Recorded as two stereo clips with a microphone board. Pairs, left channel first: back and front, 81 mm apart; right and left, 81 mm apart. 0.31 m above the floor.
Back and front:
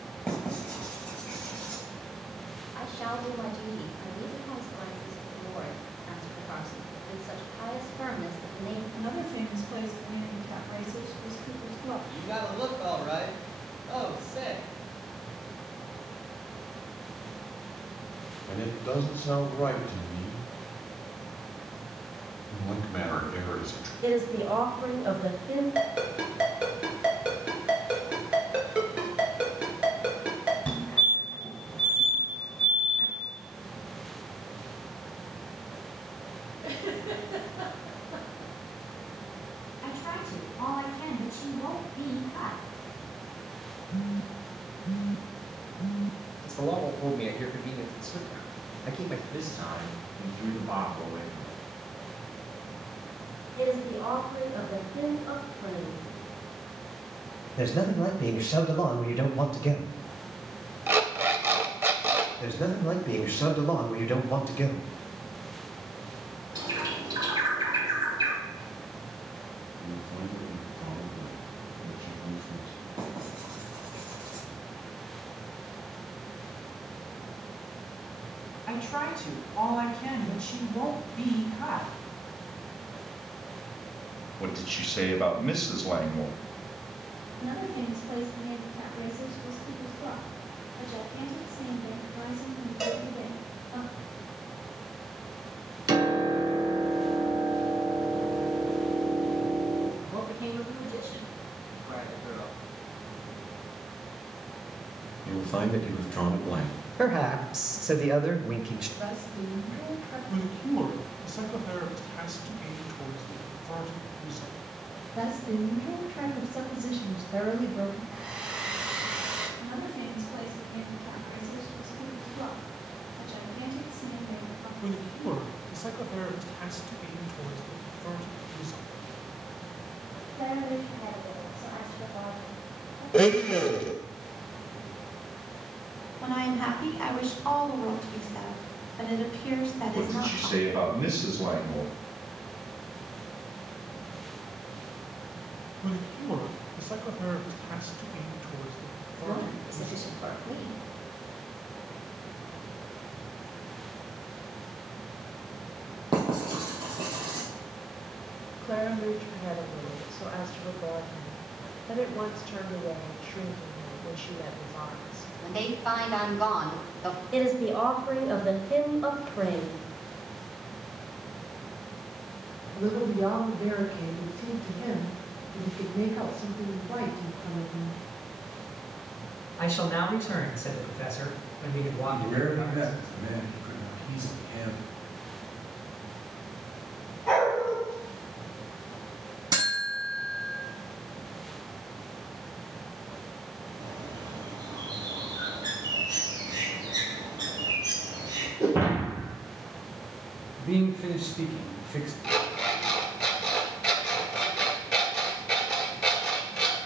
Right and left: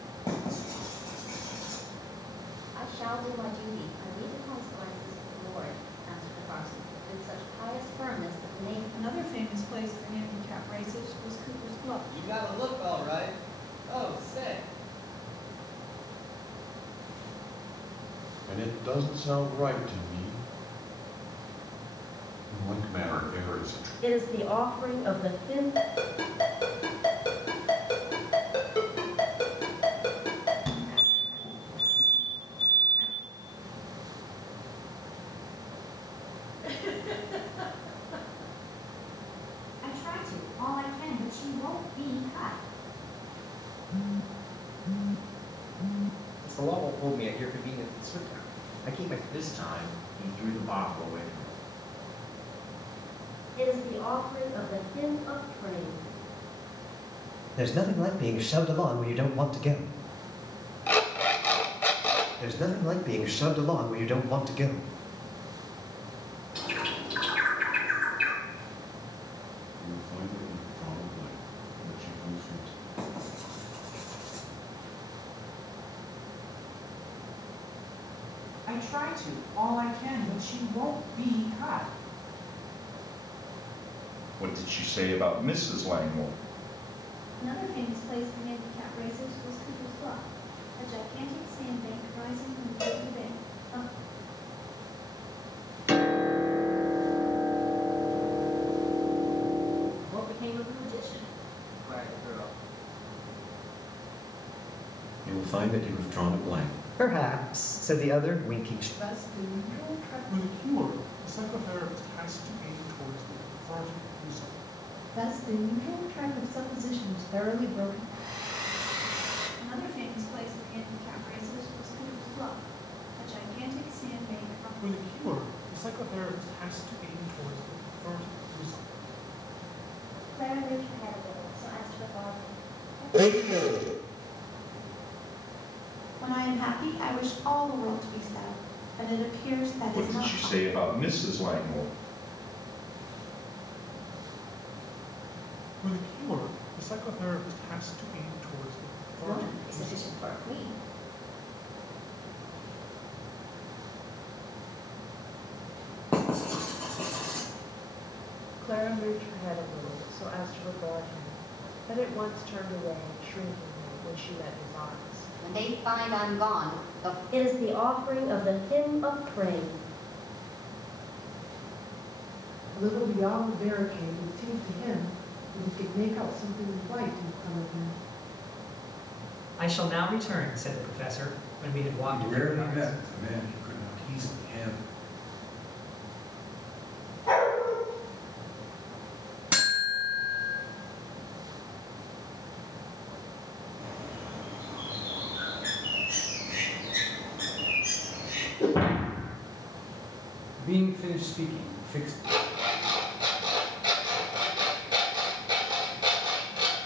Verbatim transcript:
I shall do my duty and leave the consequences with the Lord, answered the parson, with such pious firmness that the name. Another famous place for handicap racers was Cooper's Bluff. You got a look, all right. Oh, say. And it doesn't sound right to me. In like manner, never is it. It is the offering of the fifth. I try to, all I can, but she won't be cut. The law won't hold me at your convenience in Swifttown. I keep my... This time, he threw the bottle away from me. It is the offering of the hymn of praise. There's nothing like being shoved along when you don't want to go. There's nothing like being shoved along when you don't want to go. You'll find that you've gone away, that you confess. I try to, all I can, but she won't be cut. What did she say about Missus Langmore? Another famous place for handicap racers was Cooper's Bluff, a gigantic sandbank rising from the edge of the bay. Up What became of the magician? Inquired the girl. You will find that you have drawn a blank. Perhaps, said the other, winking. Thus, the usual track with a cure, the psychotherapist has to aim towards the cathartic result. Thus, the usual track of supposition was thoroughly broken. Another famous place for handicap racers was Cooper's Bluff, a gigantic sandbank. With a cure, the psychotherapist has to aim towards the cathartic result. Clara moved her head a little, so as to regard him. When I am happy, I wish all the world to be so, but it appears that what is not. What did she say about Missus Langmore? With a cure, the psychotherapist has to aim towards the cathartic result. One is sufficient for a queen. Clara moved her head a little, so as to regard him, but at once turned away, shrinkingly, when she met his eyes. When they find I'm gone, the... It is the offering of the hymn of praise. A little beyond the barricade, it seemed to him that he could make out something white in front of him. I shall now return, said the professor, when we had walked. He rarely met with a man he could not easily handle. Being finished speaking, fixed.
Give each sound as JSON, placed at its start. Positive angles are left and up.
{"t": 0.3, "sound": "writing", "azimuth_deg": -105, "distance_m": 3.5}
{"t": 2.8, "sound": "a woman speaking", "azimuth_deg": 90, "distance_m": 1.9}
{"t": 8.9, "sound": "a woman speaking", "azimuth_deg": -10, "distance_m": 2.5}
{"t": 12.1, "sound": "a man speaking", "azimuth_deg": 75, "distance_m": 2.0}
{"t": 18.5, "sound": "a man speaking", "azimuth_deg": 145, "distance_m": 1.5}
{"t": 22.5, "sound": "a man speaking", "azimuth_deg": 100, "distance_m": 1.7}
{"t": 24.0, "sound": "a woman speaking", "azimuth_deg": -30, "distance_m": 1.3}
{"t": 25.8, "sound": "a ringtone", "azimuth_deg": -75, "distance_m": 2.5}
{"t": 30.7, "sound": "a fire alarm", "azimuth_deg": -165, "distance_m": 2.0}
{"t": 36.6, "sound": "a giggle", "azimuth_deg": -35, "distance_m": 3.0}
{"t": 39.8, "sound": "a woman speaking", "azimuth_deg": -125, "distance_m": 2.0}
{"t": 43.9, "sound": "a phone buzzing", "azimuth_deg": -135, "distance_m": 0.6}
{"t": 46.4, "sound": "a man speaking", "azimuth_deg": -115, "distance_m": 1.1}
{"t": 49.3, "sound": "a man speaking", "azimuth_deg": -15, "distance_m": 1.8}
{"t": 53.6, "sound": "a woman speaking", "azimuth_deg": -40, "distance_m": 3.0}
{"t": 57.6, "sound": "a man speaking", "azimuth_deg": 170, "distance_m": 1.3}
{"t": 60.9, "sound": "an alarm clock", "azimuth_deg": -40, "distance_m": 0.7}
{"t": 62.4, "sound": "a man speaking", "azimuth_deg": 175, "distance_m": 1.2}
{"t": 66.5, "sound": "a bird", "azimuth_deg": 15, "distance_m": 3.5}
{"t": 69.8, "sound": "a man speaking", "azimuth_deg": 0, "distance_m": 2.5}
{"t": 73.0, "sound": "writing", "azimuth_deg": 10, "distance_m": 3.0}
{"t": 78.7, "sound": "a woman speaking", "azimuth_deg": 105, "distance_m": 2.5}
{"t": 84.4, "sound": "a man speaking", "azimuth_deg": 95, "distance_m": 1.3}
{"t": 87.4, "sound": "a woman speaking", "azimuth_deg": -30, "distance_m": 4.5}
{"t": 92.8, "sound": "a cowbell", "azimuth_deg": -85, "distance_m": 1.8}
{"t": 95.9, "sound": "a piano", "azimuth_deg": 30, "distance_m": 0.8}
{"t": 100.0, "sound": "a man speaking", "azimuth_deg": 50, "distance_m": 2.5}
{"t": 105.2, "sound": "a man speaking", "azimuth_deg": 135, "distance_m": 1.1}
{"t": 107.0, "sound": "a man speaking", "azimuth_deg": -70, "distance_m": 1.0}
{"t": 109.0, "sound": "a woman speaking", "azimuth_deg": -45, "distance_m": 2.0}
{"t": 110.3, "sound": "a man speaking", "azimuth_deg": 90, "distance_m": 1.3}
{"t": 115.2, "sound": "a woman speaking", "azimuth_deg": 70, "distance_m": 1.3}
{"t": 118.1, "sound": "a hair dryer", "azimuth_deg": 75, "distance_m": 1.1}
{"t": 119.6, "sound": "a woman speaking", "azimuth_deg": 5, "distance_m": 4.0}
{"t": 124.8, "sound": "a man speaking", "azimuth_deg": 85, "distance_m": 1.1}
{"t": 130.3, "sound": "a woman speaking", "azimuth_deg": -45, "distance_m": 2.5}
{"t": 133.1, "sound": "a blender", "azimuth_deg": 105, "distance_m": 0.6}
{"t": 136.2, "sound": "a woman speaking", "azimuth_deg": -110, "distance_m": 2.0}
{"t": 139.9, "sound": "a man speaking", "azimuth_deg": -35, "distance_m": 2.0}
{"t": 145.8, "sound": "a man speaking", "azimuth_deg": -40, "distance_m": 1.1}
{"t": 149.2, "sound": "a woman speaking", "azimuth_deg": 45, "distance_m": 3.0}
{"t": 156.1, "sound": "writing", "azimuth_deg": -25, "distance_m": 3.0}
{"t": 158.6, "sound": "a woman speaking", "azimuth_deg": -120, "distance_m": 1.2}
{"t": 165.4, "sound": "a woman speaking", "azimuth_deg": 95, "distance_m": 2.0}
{"t": 167.3, "sound": "a woman speaking", "azimuth_deg": 85, "distance_m": 1.0}
{"t": 172.8, "sound": "a woman speaking", "azimuth_deg": 50, "distance_m": 3.0}
{"t": 179.6, "sound": "a man speaking", "azimuth_deg": -175, "distance_m": 1.7}
{"t": 182.1, "sound": "a man speaking", "azimuth_deg": 20, "distance_m": 2.5}
{"t": 187.3, "sound": "a dog barking", "azimuth_deg": -100, "distance_m": 2.5}
{"t": 189.5, "sound": "a buzzer", "azimuth_deg": 20, "distance_m": 2.5}
{"t": 193.8, "sound": "a bird", "azimuth_deg": 30, "distance_m": 1.6}
{"t": 198.6, "sound": "breaking glass", "azimuth_deg": -55, "distance_m": 3.0}
{"t": 200.6, "sound": "a man speaking", "azimuth_deg": 70, "distance_m": 1.2}
{"t": 202.2, "sound": "an alarm clock", "azimuth_deg": 100, "distance_m": 2.0}